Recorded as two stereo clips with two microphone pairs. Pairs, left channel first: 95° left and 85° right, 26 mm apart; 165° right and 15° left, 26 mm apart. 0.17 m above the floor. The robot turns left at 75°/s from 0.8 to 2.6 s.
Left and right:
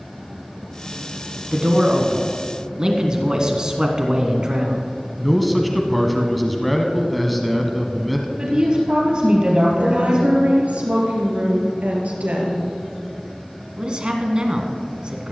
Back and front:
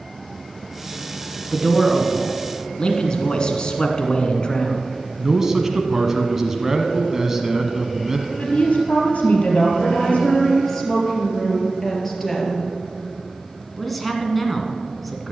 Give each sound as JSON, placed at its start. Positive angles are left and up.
{"t": 1.5, "sound": "a man speaking", "azimuth_deg": -45, "distance_m": 1.5}
{"t": 5.2, "sound": "a man speaking", "azimuth_deg": -5, "distance_m": 1.0}
{"t": 8.4, "sound": "a woman speaking", "azimuth_deg": -140, "distance_m": 4.0}
{"t": 9.8, "sound": "a woman speaking", "azimuth_deg": -85, "distance_m": 3.0}
{"t": 13.8, "sound": "a man speaking", "azimuth_deg": -75, "distance_m": 1.6}